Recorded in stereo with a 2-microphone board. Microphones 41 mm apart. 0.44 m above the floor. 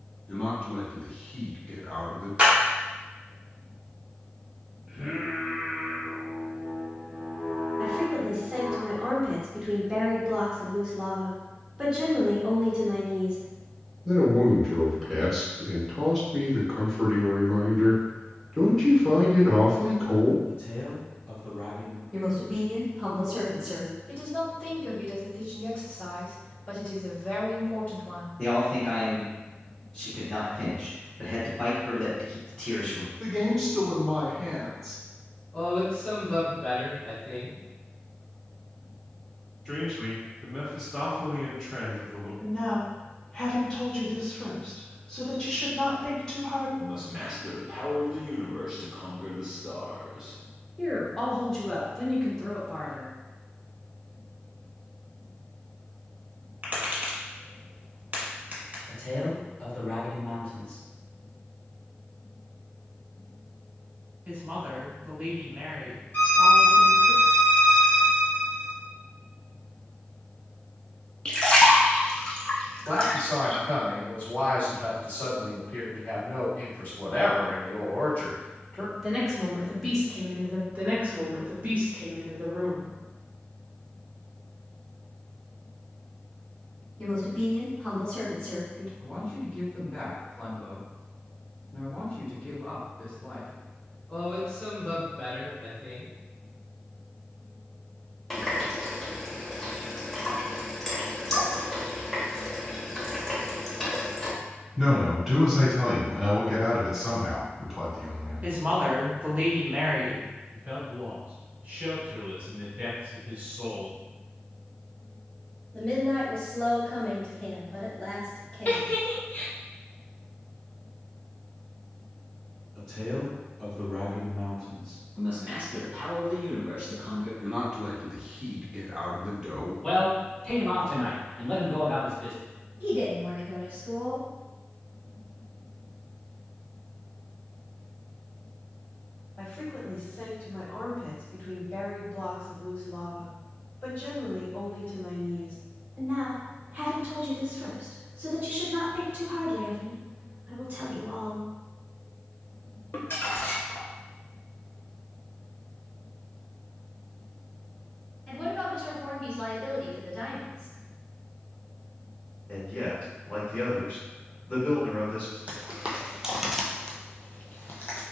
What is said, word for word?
Je mag to let the heat get out of it. I frequently sank to my armpits between buried blocks of loose lava, but generally only to my knees. Then a woman drove past and tossed me the comforting reminder, "Don't you find it awfully cold?" The tale of the ragged... Your most obedient, humble servant, sir. It does not think of it as a teaching exercise, but it is a very important one. They all think I am... She could not finish, but had to bite her lip to keep the tears from... The game's still in my hands. Well, it summed up better, I think. Strangely, the Mephistophelian trend of the look. And now, having told you this first, so that you should not think too hard... You must master the power of the universe to conquer the stars. Here, I'll hold you up, then you can throw it farther. A Tale of the Raggedy Mountains. His mother, the Lady Mary, followed him quick. Blackie saw him coming and was wise enough to suddenly appear to have no interest whatever in the old orchard. Tur the next moment, the beast came into the the next moment, the beast came into the room. Your most obedient, humble servant, sir. I want you to give them back, Clembo. And I want you to give up this life. Well, it summed up better, I think. No, no, do as I tell you, and I will get out of it somehow, replied the young man. His mother, the Lady Mary... He felt lost, shelterless in the depths of his soul. The midnight was slow coming to him, but at last it came. A Tale of the Raggedy Mountains. You must master the power of the universe to conquer... You mag to let the heat get out of the dough. Well, pay him off tonight, and let him go about his business. He didn't want to go to school. I frequently sank to my armpits between buried blocks of loose lava, but generally only to my knees. And now, having told you this first, so that you should not think too hardly of me, I will tell you all. And what about Mister Hornby's liability for the diamonds? And yet, like the others, the builder of this...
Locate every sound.
0.3 s a man speaking: 30° left (ahead or behind), 1.0 m
2.4 s a clap: 30° right (ahead or behind), 1.0 m
4.9 s singing: 15° right (ahead or behind), 1.0 m
7.8 s a woman speaking: 20° right (ahead or behind), 1.0 m
14.1 s a man speaking: 10° left (ahead or behind), 1.2 m
20.5 s a man speaking: 60° left (ahead or behind), 1.9 m
22.1 s a woman speaking: 10° right (ahead or behind), 1.4 m
24.1 s a woman speaking: 40° left (ahead or behind), 1.8 m
28.4 s a man speaking: 20° left (ahead or behind), 1.0 m
33.2 s a woman speaking: 5° left (ahead or behind), 0.8 m
35.5 s a man speaking: 20° left (ahead or behind), 1.2 m
39.6 s a man speaking: 10° left (ahead or behind), 0.9 m
42.4 s a woman speaking: 20° left (ahead or behind), 1.2 m
46.8 s a man speaking: centre (ahead or behind), 1.0 m
50.8 s a woman speaking: 10° left (ahead or behind), 0.8 m
56.6 s tapping: 40° right (ahead or behind), 0.9 m
58.9 s a man speaking: 30° left (ahead or behind), 1.5 m
64.2 s a woman speaking: 40° right (ahead or behind), 1.1 m
66.1 s a violin: 45° left (ahead or behind), 0.9 m
71.2 s a splash: 20° left (ahead or behind), 0.6 m
72.8 s a man speaking: 40° left (ahead or behind), 1.8 m
79.0 s a woman speaking: centre (ahead or behind), 0.8 m
80.7 s a woman speaking: 35° right (ahead or behind), 1.0 m
87.0 s a woman speaking: 15° left (ahead or behind), 1.7 m
89.0 s a man speaking: 30° left (ahead or behind), 1.2 m
94.1 s a man speaking: 20° left (ahead or behind), 0.9 m
98.3 s a running tap: 5° left (ahead or behind), 0.8 m
104.8 s a man speaking: 5° right (ahead or behind), 1.8 m
108.4 s a woman speaking: 35° right (ahead or behind), 0.8 m
110.5 s a man speaking: 35° right (ahead or behind), 1.6 m
115.7 s a woman speaking: 20° left (ahead or behind), 1.4 m
118.7 s a giggle: 40° left (ahead or behind), 0.5 m
122.8 s a man speaking: centre (ahead or behind), 1.1 m
125.2 s a man speaking: 35° right (ahead or behind), 1.2 m
127.4 s a man speaking: 20° right (ahead or behind), 0.7 m
129.8 s a man speaking: 15° left (ahead or behind), 1.0 m
132.8 s a woman speaking: 40° right (ahead or behind), 1.2 m
139.4 s a woman speaking: 45° left (ahead or behind), 1.6 m
146.0 s a woman speaking: 45° right (ahead or behind), 1.7 m
152.9 s crumpling: 65° left (ahead or behind), 0.5 m
158.3 s a woman speaking: 20° left (ahead or behind), 1.6 m
162.5 s a man speaking: 40° left (ahead or behind), 1.4 m
165.5 s footsteps: 40° right (ahead or behind), 0.9 m; by 168.0 s 65° left (ahead or behind), 0.9 m